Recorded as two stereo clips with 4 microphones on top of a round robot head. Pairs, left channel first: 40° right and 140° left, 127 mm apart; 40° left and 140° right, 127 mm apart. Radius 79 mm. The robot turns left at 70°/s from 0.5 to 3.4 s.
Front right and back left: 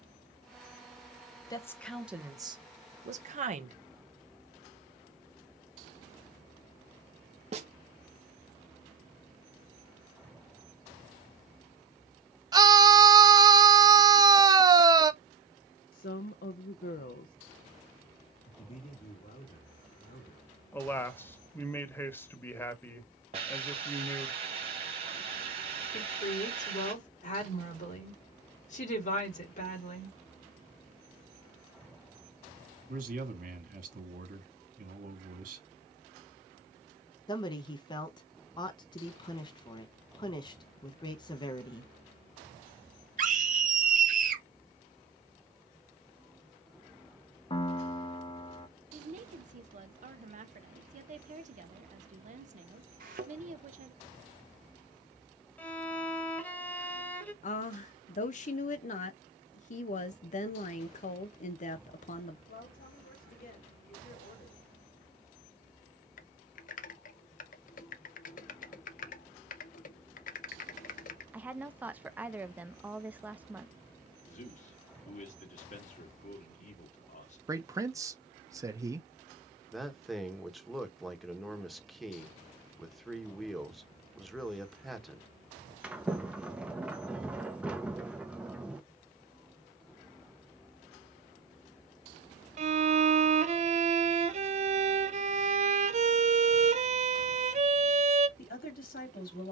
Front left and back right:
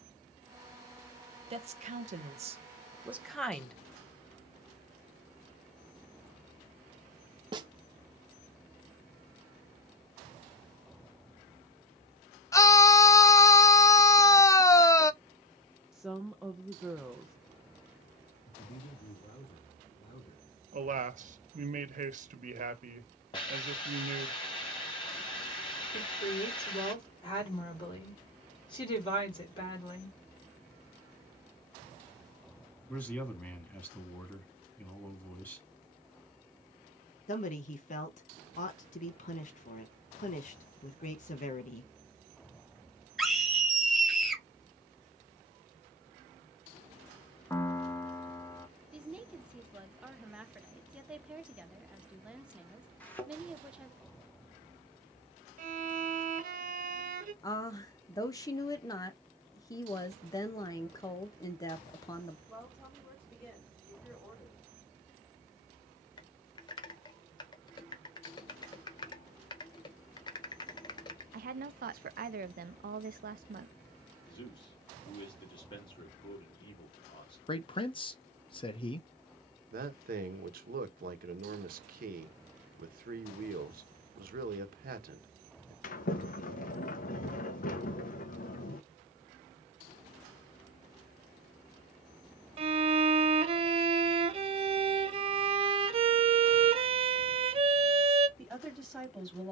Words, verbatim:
Death's countenance was kind. Ah! Some of you girls. Alas, we made haste to be happy, as if we knew. It creates wealth admirably. She divides it badly. Where's the other man? Asked the warder in a low voice. Somebody, he felt, ought to be punished for it, punished with great severity. These naked sea slugs are hermaphrodites, yet they pair together, as do land snails, many of which have... Ah, though she knew it not, he was then lying cold in death upon the... Well, tell me where to begin. Give your orders. I had no thoughts for either of them all this last month. Zeus, who is the dispenser of good and evil to us. Great prince, said he. That thing, which looked like an enormous key with three wheels, was really a patent. The other disciples will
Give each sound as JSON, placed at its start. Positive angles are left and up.
{"t": 1.5, "sound": "a woman speaking", "azimuth_deg": -100, "distance_m": 1.0}
{"t": 7.5, "sound": "a snare drum", "azimuth_deg": 170, "distance_m": 0.5}
{"t": 12.5, "sound": "a scream", "azimuth_deg": 95, "distance_m": 0.5}
{"t": 15.9, "sound": "a woman speaking", "azimuth_deg": -50, "distance_m": 0.6}
{"t": 18.4, "sound": "a man speaking", "azimuth_deg": -5, "distance_m": 2.5}
{"t": 20.7, "sound": "a man speaking", "azimuth_deg": -115, "distance_m": 1.1}
{"t": 23.3, "sound": "a hiss", "azimuth_deg": 90, "distance_m": 1.6}
{"t": 25.9, "sound": "a woman speaking", "azimuth_deg": -15, "distance_m": 3.5}
{"t": 32.9, "sound": "a man speaking", "azimuth_deg": 120, "distance_m": 2.0}
{"t": 37.3, "sound": "a man speaking", "azimuth_deg": 15, "distance_m": 0.9}
{"t": 43.2, "sound": "a scream", "azimuth_deg": 130, "distance_m": 1.7}
{"t": 47.5, "sound": "a piano", "azimuth_deg": -20, "distance_m": 0.8}
{"t": 48.9, "sound": "a woman speaking", "azimuth_deg": 140, "distance_m": 1.1}
{"t": 53.0, "sound": "a thud", "azimuth_deg": 120, "distance_m": 1.1}
{"t": 55.6, "sound": "a violin", "azimuth_deg": -120, "distance_m": 1.1}
{"t": 57.4, "sound": "a woman speaking", "azimuth_deg": -20, "distance_m": 0.6}
{"t": 62.5, "sound": "a woman speaking", "azimuth_deg": -40, "distance_m": 3.0}
{"t": 66.2, "sound": "typing on a keyboard", "azimuth_deg": -15, "distance_m": 0.7}
{"t": 71.3, "sound": "a woman speaking", "azimuth_deg": -145, "distance_m": 0.7}
{"t": 74.2, "sound": "a man speaking", "azimuth_deg": -10, "distance_m": 3.0}
{"t": 77.5, "sound": "a man speaking", "azimuth_deg": 80, "distance_m": 0.7}
{"t": 79.7, "sound": "a man speaking", "azimuth_deg": -130, "distance_m": 1.0}
{"t": 85.8, "sound": "a sliding door", "azimuth_deg": 55, "distance_m": 0.8}
{"t": 92.6, "sound": "a violin", "azimuth_deg": 175, "distance_m": 0.7}
{"t": 98.4, "sound": "a woman speaking", "azimuth_deg": -45, "distance_m": 2.5}